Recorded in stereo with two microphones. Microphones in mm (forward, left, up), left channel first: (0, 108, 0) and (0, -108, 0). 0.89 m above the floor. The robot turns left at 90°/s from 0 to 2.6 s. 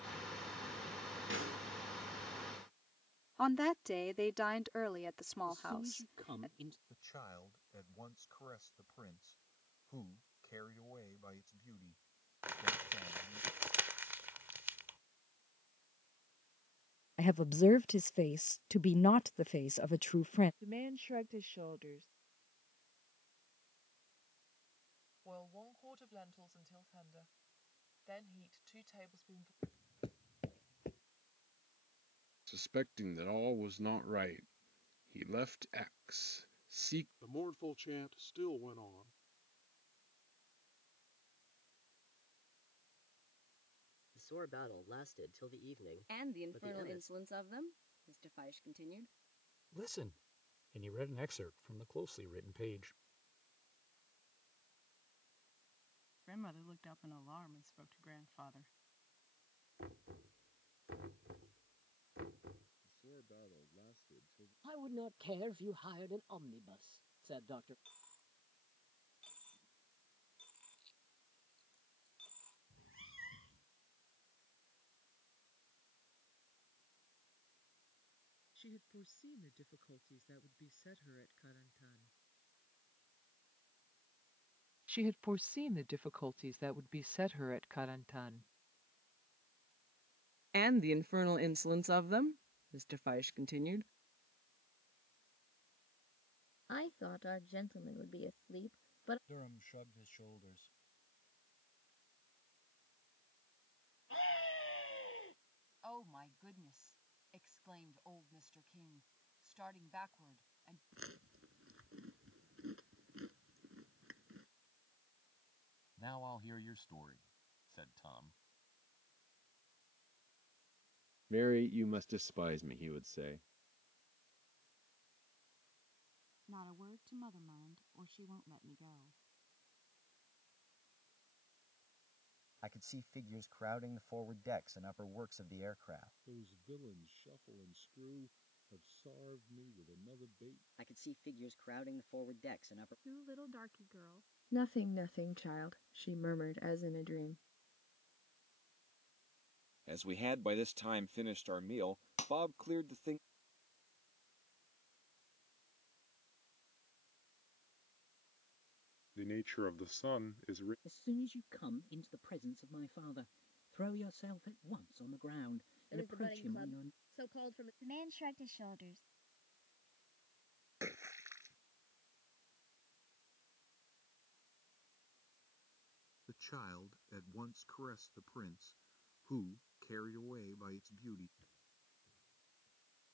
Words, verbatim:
On that day they dined early at the small house. As soon as you come into the child at once caressed the prince, who, carried away by its beauty, bent down. I have observed his face to be not the face of a true friend. The man shrugged his shoulders. Boil one quart of lentils until tender. Then heat two tablespoons. Suspecting that all was not right, he left X. Seek. The mournful chant still went on. The sore battle lasted till the evening. And the infernal the insolence of them, Mister Fyshe continued. Listen, and he read an excerpt from the closely written page. Grandmother looked up in alarm and spoke to grandfather. The sore battle lasted till... I would not care if you hired an omnibus, said Doctor She had foreseen the difficulties that would beset her at Carentan. She had foreseen the difficulties that would beset her at Carentan. And the infernal insolence of them, Mister Fyshe continued. I thought our gentleman would be asleep, but... Durham shrugged his shoulders. Oh, my goodness, exclaimed old Mister King, starting backward and... Now I'll hear your story, said Tom. Mary, you must despise me, he would say. Not a word to Mother, mind, or she won't let me go. I could see figures crowding the forward decks and upper works of the aircraft. Those villains Shuffle and Screw have sarved me with another bait. I could see figures crowding the forward decks and upper... Two little darky girls. Nothing, nothing, child, she murmured as in a dream. As we had by this time finished our meal, Bob cleared the thing... The nature of the sun is... Ri as soon as you come into the presence of my father, throw yourself at once on the ground and approach him on your... So called from... The man shrugged his shoulders. The child at once caressed the prince, who, carried away by its beauty...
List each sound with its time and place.
1.3 s a snare drum: 65° right; by 1.6 s 95° right
3.4 s a woman speaking: centre (ahead or behind)
5.5 s a man speaking: 25° right (ahead or behind)
6.9 s a man speaking: 15° left (ahead or behind)
12.4 s crumpling: 10° right (ahead or behind)
17.2 s a woman speaking: 35° left (ahead or behind)
20.6 s a woman speaking: 40° right (ahead or behind)
25.2 s a woman speaking: centre (ahead or behind)
29.6 s footsteps: 10° left (ahead or behind); by 31.0 s 50° left (ahead or behind)
32.5 s a man speaking: 50° right (ahead or behind)
37.2 s a man speaking: 30° left (ahead or behind)
44.1 s a man speaking: 80° left
46.1 s a woman speaking: 45° right (ahead or behind)
49.7 s a man speaking: centre (ahead or behind)
56.3 s a woman speaking: centre (ahead or behind)
59.8 s knocking: 75° right (ahead or behind)
62.8 s a man speaking: 45° left (ahead or behind)
64.6 s a man speaking: 25° right (ahead or behind)
67.8 s a dropped coin: 5° left (ahead or behind)
72.7 s a cat meowing: 75° right (ahead or behind)
78.5 s a woman speaking: 65° left (ahead or behind)
84.9 s a woman speaking: 5° right (ahead or behind)
90.5 s a woman speaking: 45° right (ahead or behind)
96.7 s a woman speaking: 70° left (ahead or behind)
99.3 s a man speaking: 40° left (ahead or behind)
104.1 s a scream: 75° left (ahead or behind)
105.8 s a woman speaking: 5° right (ahead or behind)
110.9 s chewing: 85° right
116.0 s a man speaking: 20° left (ahead or behind)
121.3 s a man speaking: 35° right (ahead or behind)
126.5 s a woman speaking: 25° right (ahead or behind)
132.6 s a man speaking: 15° right (ahead or behind)
136.3 s a man speaking: 30° right (ahead or behind)
140.8 s a man speaking: 55° left (ahead or behind)
143.1 s a woman speaking: 10° right (ahead or behind)
144.5 s a woman speaking: 75° left (ahead or behind)
149.9 s a man speaking: 30° right (ahead or behind)
152.2 s breaking glass: 30° left (ahead or behind)
159.2 s a man speaking: 60° left (ahead or behind)
160.8 s a man speaking: 55° left (ahead or behind)
165.9 s a woman speaking: 85° left
167.8 s a woman speaking: 40° right (ahead or behind)
170.8 s a splash: 15° right (ahead or behind)
176.3 s a man speaking: 15° left (ahead or behind)
181.4 s footsteps: 70° left (ahead or behind)